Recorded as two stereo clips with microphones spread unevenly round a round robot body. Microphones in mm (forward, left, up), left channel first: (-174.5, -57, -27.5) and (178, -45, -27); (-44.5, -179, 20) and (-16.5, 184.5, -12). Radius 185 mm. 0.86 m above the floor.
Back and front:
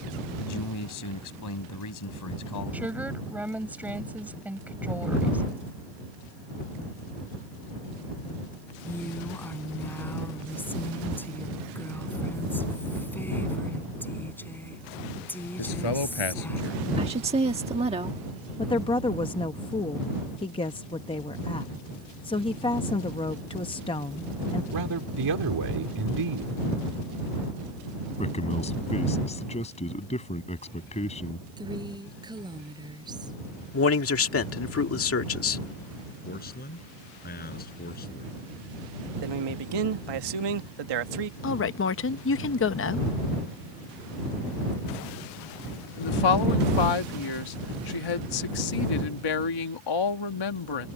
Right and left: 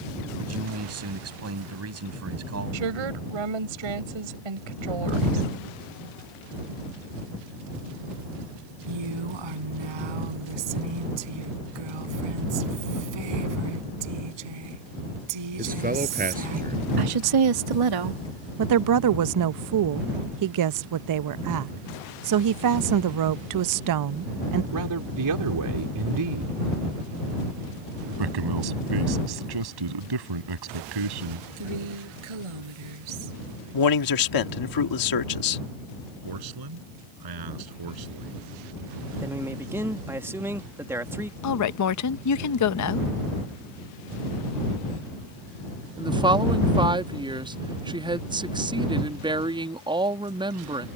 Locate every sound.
0.4 s a man speaking: 135° left
2.7 s a woman speaking: 90° left
8.9 s a woman speaking: 95° left
15.6 s a man speaking: 155° left
17.0 s a woman speaking: 75° left
18.6 s a woman speaking: 110° left
24.7 s a man speaking: 45° left
28.2 s a man speaking: 110° left
31.6 s a woman speaking: 80° left
33.7 s a man speaking: 125° right
36.2 s a man speaking: 115° left
39.2 s a man speaking: 5° left
41.4 s a woman speaking: 130° right
46.0 s a woman speaking: 160° left